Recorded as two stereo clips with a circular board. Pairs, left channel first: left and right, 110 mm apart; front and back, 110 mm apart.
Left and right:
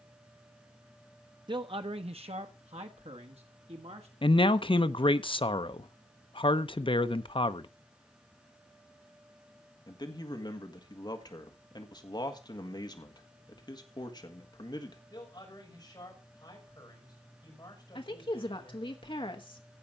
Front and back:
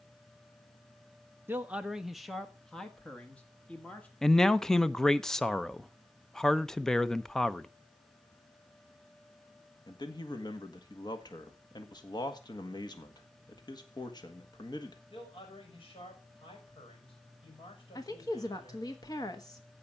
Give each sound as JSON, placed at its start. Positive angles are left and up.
{"t": 1.5, "sound": "a man speaking", "azimuth_deg": -115, "distance_m": 0.6}
{"t": 4.2, "sound": "a man speaking", "azimuth_deg": 85, "distance_m": 0.6}
{"t": 9.9, "sound": "a man speaking", "azimuth_deg": 45, "distance_m": 1.9}
{"t": 15.1, "sound": "a man speaking", "azimuth_deg": 35, "distance_m": 6.0}
{"t": 17.9, "sound": "a woman speaking", "azimuth_deg": 55, "distance_m": 1.3}